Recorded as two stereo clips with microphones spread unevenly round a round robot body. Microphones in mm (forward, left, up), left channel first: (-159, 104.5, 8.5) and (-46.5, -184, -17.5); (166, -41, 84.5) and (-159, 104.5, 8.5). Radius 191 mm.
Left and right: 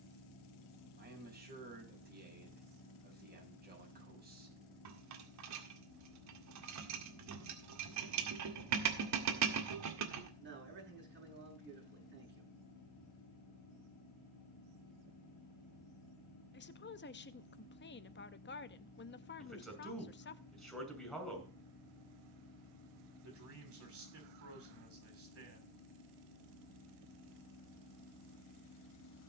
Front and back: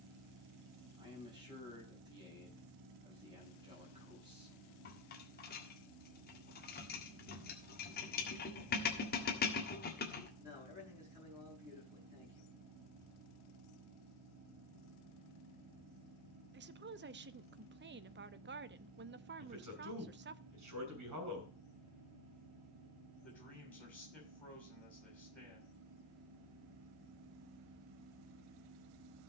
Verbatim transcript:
I am assured of the aid of the angelic hosts. No, everything is coming along beautifully, thank you. I suppose I shouldn't complain about a garden when the farmer's crops are suffering. It's sure to be hollow. The dreams are stiff frozen as they stand.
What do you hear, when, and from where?
1.0 s a man speaking: 130° right, 6 m
4.8 s a rattle: 95° right, 1.9 m
10.4 s a man speaking: 120° right, 8 m
16.5 s a woman speaking: 155° left, 0.7 m
19.4 s a man speaking: 160° right, 6 m
23.2 s a man speaking: 110° right, 6 m